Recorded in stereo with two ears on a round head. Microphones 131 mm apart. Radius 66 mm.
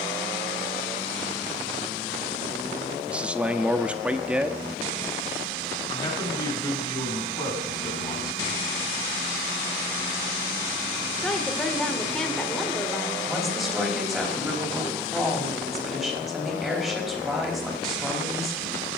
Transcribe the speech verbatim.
Missus Langmore was quite dead. I happen to be a good view in the cliff, said Monson. Trying to burn down the camp at Lumberland. Once the story gets out, the river will crawl with its missions, and the airships rise like a storm of mosquitoes.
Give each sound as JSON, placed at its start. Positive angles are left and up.
{"t": 3.1, "sound": "a man speaking", "side_deg": -10, "distance_m": 1.0}
{"t": 5.9, "sound": "a man speaking", "side_deg": 30, "distance_m": 6.5}
{"t": 11.2, "sound": "a woman speaking", "side_deg": 5, "distance_m": 1.7}
{"t": 13.2, "sound": "a woman speaking", "side_deg": 0, "distance_m": 4.0}